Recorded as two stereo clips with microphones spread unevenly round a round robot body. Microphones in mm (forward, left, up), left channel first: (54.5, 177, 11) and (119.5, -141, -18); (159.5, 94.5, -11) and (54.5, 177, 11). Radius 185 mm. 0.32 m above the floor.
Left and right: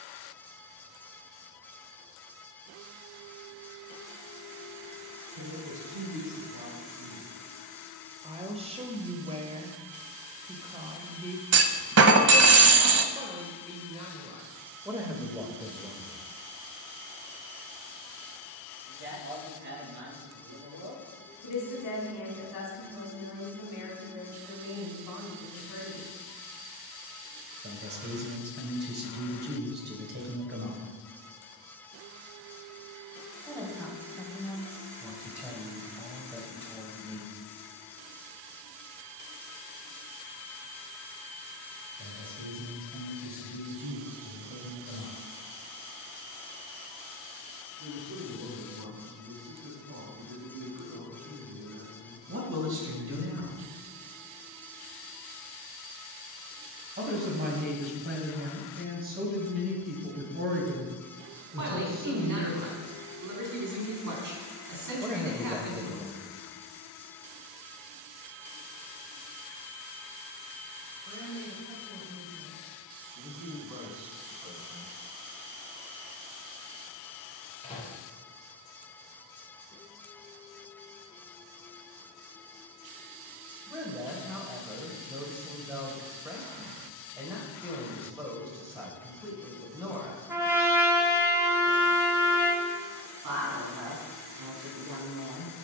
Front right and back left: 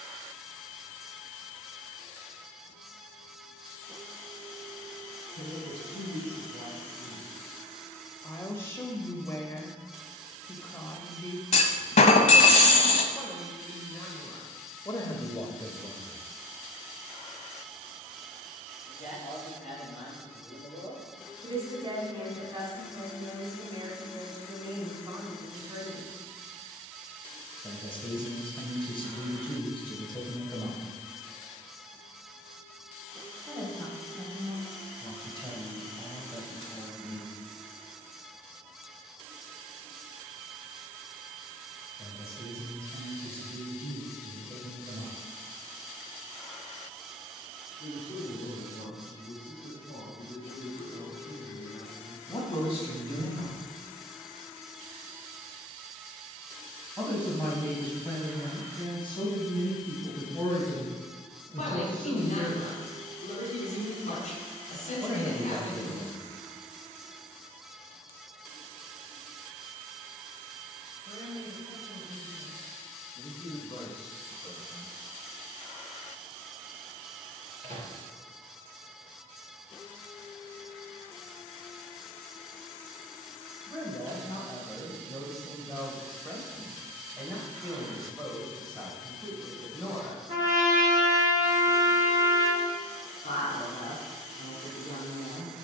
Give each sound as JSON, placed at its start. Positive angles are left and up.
{"t": 5.3, "sound": "a woman speaking", "azimuth_deg": -65, "distance_m": 4.5}
{"t": 8.2, "sound": "a woman speaking", "azimuth_deg": -50, "distance_m": 1.0}
{"t": 11.5, "sound": "a clunk", "azimuth_deg": -40, "distance_m": 0.7}
{"t": 13.2, "sound": "a man speaking", "azimuth_deg": -105, "distance_m": 1.1}
{"t": 14.8, "sound": "a man speaking", "azimuth_deg": -10, "distance_m": 1.0}
{"t": 18.9, "sound": "a man speaking", "azimuth_deg": -90, "distance_m": 4.0}
{"t": 21.4, "sound": "a woman speaking", "azimuth_deg": 90, "distance_m": 2.5}
{"t": 27.6, "sound": "a man speaking", "azimuth_deg": -120, "distance_m": 1.3}
{"t": 33.5, "sound": "a woman speaking", "azimuth_deg": -160, "distance_m": 1.7}
{"t": 35.0, "sound": "a man speaking", "azimuth_deg": -150, "distance_m": 1.5}
{"t": 42.0, "sound": "a man speaking", "azimuth_deg": -135, "distance_m": 4.0}
{"t": 47.8, "sound": "a man speaking", "azimuth_deg": -80, "distance_m": 3.5}
{"t": 52.3, "sound": "a man speaking", "azimuth_deg": -90, "distance_m": 1.9}
{"t": 57.0, "sound": "a woman speaking", "azimuth_deg": -130, "distance_m": 1.5}
{"t": 61.6, "sound": "a man speaking", "azimuth_deg": -70, "distance_m": 3.0}
{"t": 65.0, "sound": "a man speaking", "azimuth_deg": -155, "distance_m": 0.9}
{"t": 71.0, "sound": "a woman speaking", "azimuth_deg": -160, "distance_m": 3.5}
{"t": 73.2, "sound": "a man speaking", "azimuth_deg": -95, "distance_m": 2.5}
{"t": 77.6, "sound": "a microwave", "azimuth_deg": 175, "distance_m": 2.5}
{"t": 83.7, "sound": "a woman speaking", "azimuth_deg": -145, "distance_m": 1.5}
{"t": 90.3, "sound": "a trumpet", "azimuth_deg": -160, "distance_m": 1.0}
{"t": 93.2, "sound": "a woman speaking", "azimuth_deg": -70, "distance_m": 2.5}